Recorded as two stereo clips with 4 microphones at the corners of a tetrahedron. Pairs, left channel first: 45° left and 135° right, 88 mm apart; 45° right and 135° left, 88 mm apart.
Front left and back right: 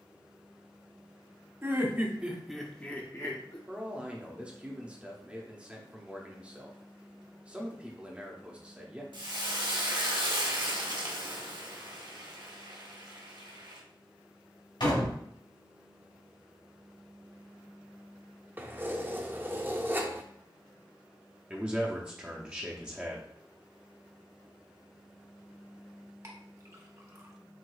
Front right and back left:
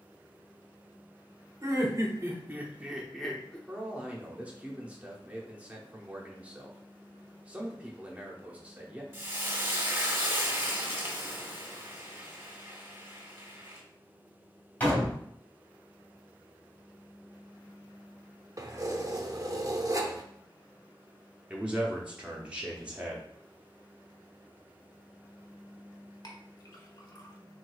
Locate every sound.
1.6 s laughter: 170° left, 1.0 m; by 3.6 s 25° left, 0.8 m
3.7 s a man speaking: 170° left, 0.8 m
9.1 s frying: 160° right, 1.2 m
14.8 s a door slam: 25° left, 2 m
18.6 s keys jangling: 165° left, 0.5 m
21.5 s a man speaking: 175° left, 0.6 m
26.2 s a clink: 80° right, 0.8 m